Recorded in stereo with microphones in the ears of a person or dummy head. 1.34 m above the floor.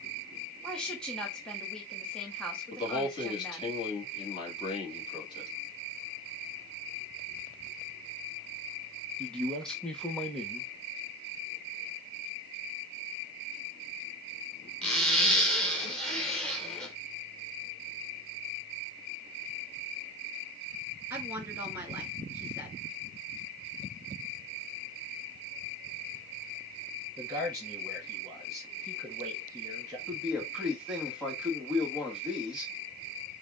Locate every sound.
0.6 s a woman speaking: centre (ahead or behind), 1.4 m
2.7 s a man speaking: 25° left (ahead or behind), 1.9 m
9.2 s a man speaking: 5° left (ahead or behind), 0.8 m
14.8 s a zipper: 5° left (ahead or behind), 1.5 m
21.1 s a woman speaking: 10° right (ahead or behind), 2.0 m
27.2 s a man speaking: 5° right (ahead or behind), 1.9 m
30.1 s a man speaking: 5° right (ahead or behind), 1.7 m